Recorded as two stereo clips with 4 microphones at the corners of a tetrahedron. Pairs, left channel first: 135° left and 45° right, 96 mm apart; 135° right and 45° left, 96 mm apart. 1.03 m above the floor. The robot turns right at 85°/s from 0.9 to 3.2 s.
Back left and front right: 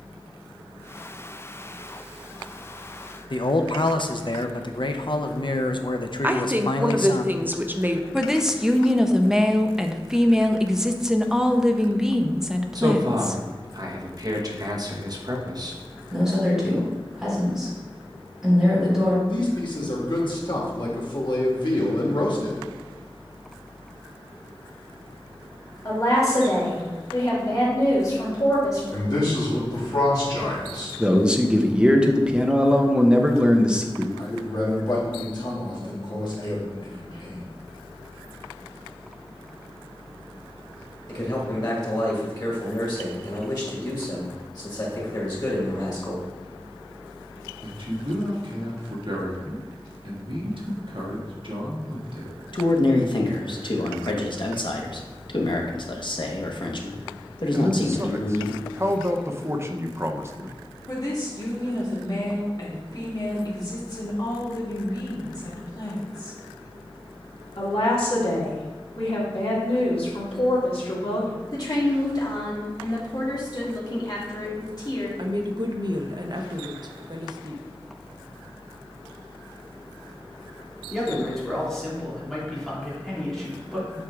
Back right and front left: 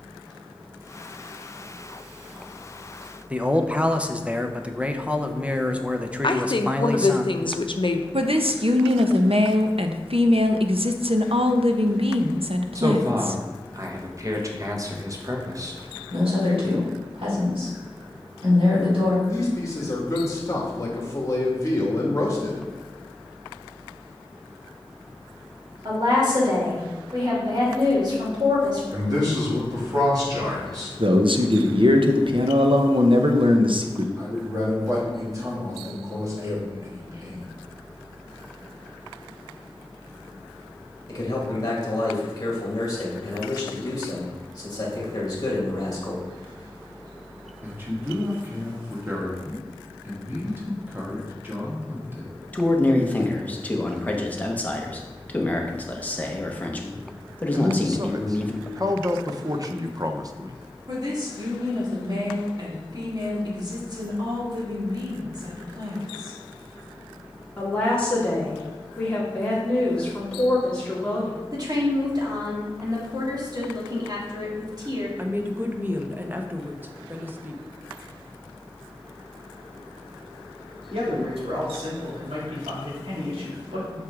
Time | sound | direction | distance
3.3 | a man speaking | 120° left | 0.6 m
6.2 | a woman speaking | 115° right | 0.6 m
8.1 | a woman speaking | 40° left | 0.6 m
12.8 | a man speaking | 10° right | 1.1 m
16.1 | a woman speaking | 40° left | 3.5 m
19.3 | a man speaking | 170° left | 1.6 m
25.9 | a woman speaking | 85° left | 3 m
28.9 | a man speaking | 90° left | 2 m
31.0 | a man speaking | 35° left | 0.7 m
34.2 | a man speaking | 100° left | 2 m
41.1 | a man speaking | 175° left | 1.8 m
47.6 | a man speaking | 25° right | 1.8 m
52.5 | a man speaking | 150° left | 1.0 m
57.5 | a man speaking | 5° left | 0.6 m
60.9 | a woman speaking | 85° left | 2 m
67.6 | a woman speaking | 145° left | 1.9 m
71.5 | a woman speaking | 90° left | 1.9 m
75.2 | a woman speaking | 20° right | 0.8 m
80.9 | a man speaking | 50° left | 2.5 m